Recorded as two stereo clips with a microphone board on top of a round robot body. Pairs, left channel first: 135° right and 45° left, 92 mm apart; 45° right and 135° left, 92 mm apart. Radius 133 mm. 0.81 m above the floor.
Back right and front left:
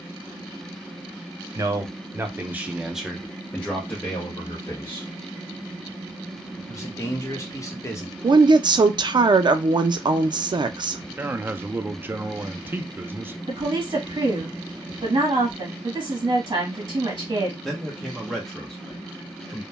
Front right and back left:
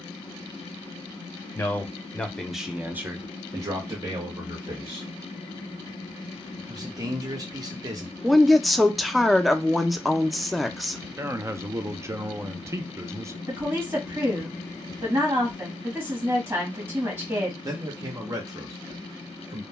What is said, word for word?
No, nothing, she answered, and dropped the veil over her face. It was a dangerous piece of business. One gets so tired of one's own sex. Karen has a little general antique business. The police approve, but not often, but this is no time for too much kid. Then there came a retrospect.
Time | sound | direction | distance
1.6 | a man speaking | 10° left | 1.0 m
6.7 | a man speaking | 175° left | 1.0 m
8.2 | a woman speaking | 45° left | 0.5 m
11.2 | a man speaking | 100° left | 0.5 m
13.5 | a woman speaking | 85° left | 1.1 m
17.6 | a man speaking | 140° left | 0.9 m